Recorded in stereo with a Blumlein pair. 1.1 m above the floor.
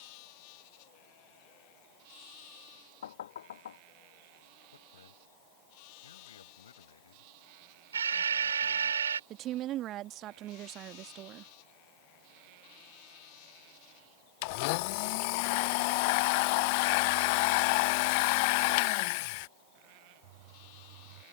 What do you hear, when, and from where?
3.0 s knocking: 65° left
4.7 s a man speaking: 70° left
7.9 s an alarm: 70° right
9.3 s a woman speaking: 35° right
14.4 s a blender: 45° left
20.2 s a bird: 50° right